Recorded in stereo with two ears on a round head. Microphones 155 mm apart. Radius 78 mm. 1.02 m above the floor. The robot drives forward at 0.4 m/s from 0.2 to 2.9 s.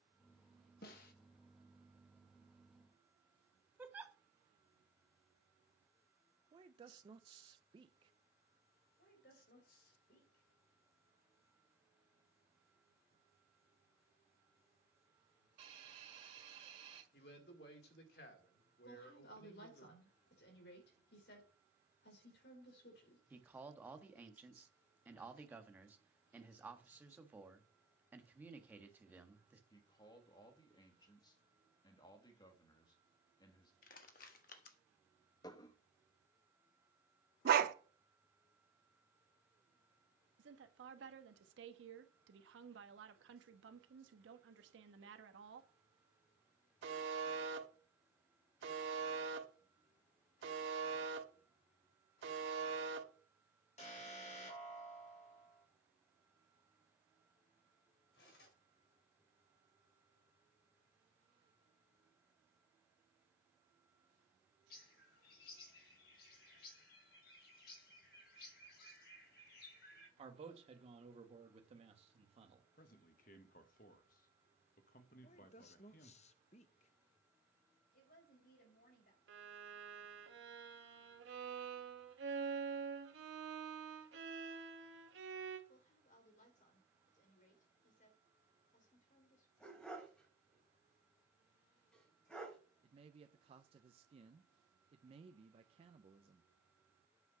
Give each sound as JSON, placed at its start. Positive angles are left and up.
{"t": 0.8, "sound": "a snare drum", "side_deg": 60, "distance_m": 1.3}
{"t": 3.8, "sound": "a giggle", "side_deg": -10, "distance_m": 0.7}
{"t": 6.5, "sound": "a woman speaking", "side_deg": -30, "distance_m": 0.8}
{"t": 9.0, "sound": "a woman speaking", "side_deg": 65, "distance_m": 3.5}
{"t": 15.6, "sound": "a hiss", "side_deg": -35, "distance_m": 2.0}
{"t": 17.1, "sound": "a man speaking", "side_deg": 60, "distance_m": 2.5}
{"t": 18.9, "sound": "a woman speaking", "side_deg": 70, "distance_m": 4.5}
{"t": 23.3, "sound": "a man speaking", "side_deg": -10, "distance_m": 1.3}
{"t": 29.7, "sound": "a man speaking", "side_deg": 25, "distance_m": 1.9}
{"t": 33.8, "sound": "crushing", "side_deg": 50, "distance_m": 1.1}
{"t": 35.4, "sound": "dishes clattering", "side_deg": 20, "distance_m": 0.6}
{"t": 37.5, "sound": "a dog barking", "side_deg": -55, "distance_m": 0.7}
{"t": 40.4, "sound": "a woman speaking", "side_deg": -80, "distance_m": 1.3}
{"t": 46.8, "sound": "a buzzer", "side_deg": -75, "distance_m": 1.6}
{"t": 53.8, "sound": "an alarm", "side_deg": 40, "distance_m": 2.0}
{"t": 58.2, "sound": "cutlery clinking", "side_deg": 70, "distance_m": 4.5}
{"t": 64.7, "sound": "a bird", "side_deg": 55, "distance_m": 2.0}
{"t": 70.2, "sound": "a man speaking", "side_deg": -35, "distance_m": 1.8}
{"t": 72.8, "sound": "a man speaking", "side_deg": 50, "distance_m": 1.4}
{"t": 75.2, "sound": "a woman speaking", "side_deg": 40, "distance_m": 0.7}
{"t": 77.9, "sound": "a woman speaking", "side_deg": 60, "distance_m": 4.5}
{"t": 79.3, "sound": "a violin", "side_deg": -75, "distance_m": 1.9}
{"t": 85.7, "sound": "a woman speaking", "side_deg": 50, "distance_m": 3.0}
{"t": 89.6, "sound": "a dog barking", "side_deg": 5, "distance_m": 2.5}
{"t": 92.8, "sound": "a man speaking", "side_deg": -30, "distance_m": 0.6}